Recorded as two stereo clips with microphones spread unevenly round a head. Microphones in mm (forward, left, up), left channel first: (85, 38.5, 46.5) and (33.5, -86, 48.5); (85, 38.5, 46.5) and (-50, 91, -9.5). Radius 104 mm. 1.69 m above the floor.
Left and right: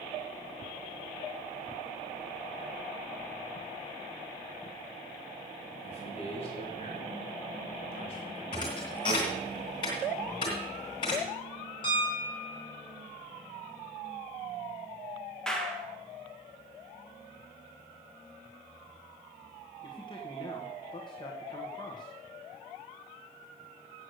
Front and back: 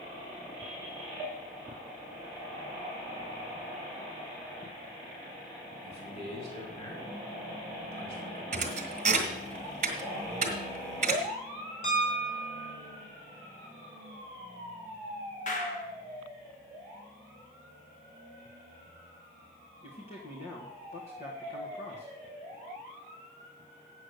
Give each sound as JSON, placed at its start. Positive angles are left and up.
{"t": 5.8, "sound": "a man speaking", "azimuth_deg": 20, "distance_m": 5.5}
{"t": 8.5, "sound": "a thud", "azimuth_deg": 125, "distance_m": 1.9}
{"t": 11.8, "sound": "a piano", "azimuth_deg": 15, "distance_m": 4.0}
{"t": 15.5, "sound": "a clap", "azimuth_deg": -20, "distance_m": 1.5}
{"t": 19.8, "sound": "a man speaking", "azimuth_deg": 10, "distance_m": 1.4}